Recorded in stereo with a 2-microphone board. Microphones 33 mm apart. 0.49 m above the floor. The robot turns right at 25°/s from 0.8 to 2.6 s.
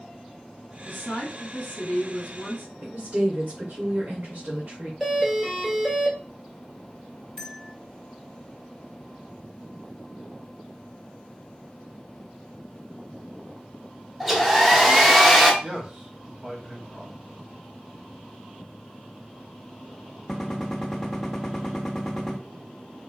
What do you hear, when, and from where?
0.8 s a woman speaking: 70° left, 1.4 m; by 2.7 s 115° left, 1.4 m
2.8 s a woman speaking: 55° right (ahead or behind), 1.7 m
5.0 s a doorbell: 10° right (ahead or behind), 1.6 m
7.4 s a bell: 25° left (ahead or behind), 0.9 m
14.2 s a hair dryer: 5° right (ahead or behind), 1.2 m
15.6 s a man speaking: 15° right (ahead or behind), 1.6 m
20.3 s a gunshot: 10° left (ahead or behind), 0.9 m